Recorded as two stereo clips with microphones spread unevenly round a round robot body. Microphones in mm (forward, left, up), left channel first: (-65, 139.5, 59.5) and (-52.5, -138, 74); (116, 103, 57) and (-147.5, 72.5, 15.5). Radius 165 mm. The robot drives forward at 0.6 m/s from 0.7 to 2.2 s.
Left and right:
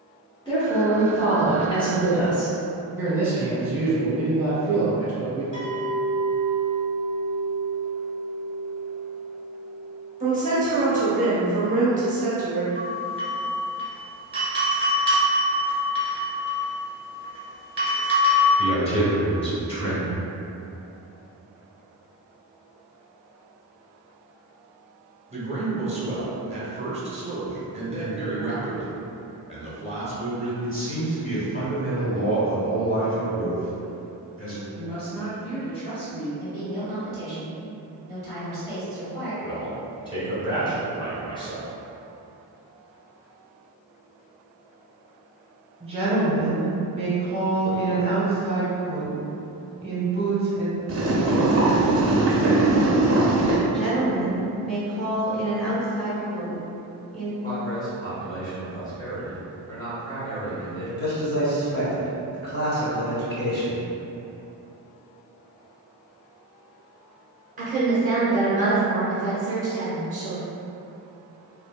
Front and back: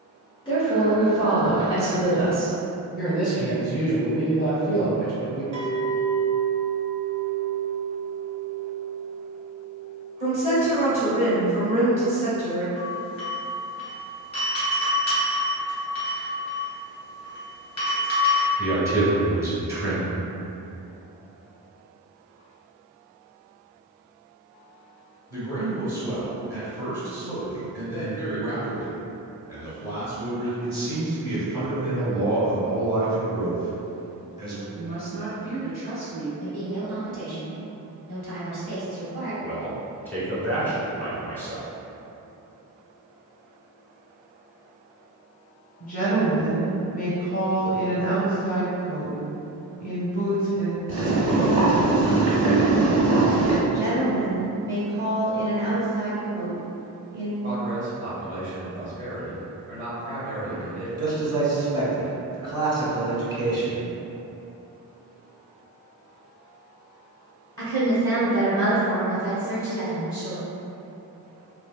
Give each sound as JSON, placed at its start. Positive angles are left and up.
{"t": 0.5, "sound": "a woman speaking", "azimuth_deg": 70, "distance_m": 0.9}
{"t": 3.0, "sound": "a man speaking", "azimuth_deg": -5, "distance_m": 1.1}
{"t": 5.5, "sound": "a clink", "azimuth_deg": 155, "distance_m": 1.6}
{"t": 10.2, "sound": "a woman speaking", "azimuth_deg": -140, "distance_m": 1.1}
{"t": 12.8, "sound": "a doorbell", "azimuth_deg": -50, "distance_m": 1.4}
{"t": 18.6, "sound": "a man speaking", "azimuth_deg": 135, "distance_m": 0.9}
{"t": 25.3, "sound": "a man speaking", "azimuth_deg": -130, "distance_m": 0.9}
{"t": 30.6, "sound": "a man speaking", "azimuth_deg": 130, "distance_m": 1.4}
{"t": 34.7, "sound": "a woman speaking", "azimuth_deg": 160, "distance_m": 1.8}
{"t": 36.4, "sound": "a woman speaking", "azimuth_deg": -165, "distance_m": 1.6}
{"t": 39.4, "sound": "a man speaking", "azimuth_deg": 100, "distance_m": 1.0}
{"t": 45.8, "sound": "a woman speaking", "azimuth_deg": -35, "distance_m": 0.9}
{"t": 50.9, "sound": "boiling", "azimuth_deg": -130, "distance_m": 0.8}
{"t": 53.7, "sound": "a woman speaking", "azimuth_deg": 165, "distance_m": 1.0}
{"t": 57.4, "sound": "a man speaking", "azimuth_deg": 160, "distance_m": 1.6}
{"t": 61.0, "sound": "a man speaking", "azimuth_deg": 125, "distance_m": 1.3}
{"t": 67.6, "sound": "a woman speaking", "azimuth_deg": -75, "distance_m": 1.1}